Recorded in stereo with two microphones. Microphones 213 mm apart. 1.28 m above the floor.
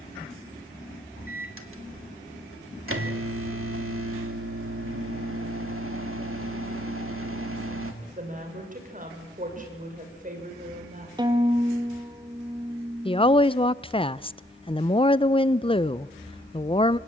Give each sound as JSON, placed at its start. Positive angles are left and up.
{"t": 1.3, "sound": "a microwave", "side_deg": -75, "distance_m": 2.5}
{"t": 8.0, "sound": "a woman speaking", "side_deg": -40, "distance_m": 6.0}
{"t": 11.2, "sound": "a violin", "side_deg": -20, "distance_m": 1.5}
{"t": 13.1, "sound": "a woman speaking", "side_deg": 25, "distance_m": 0.5}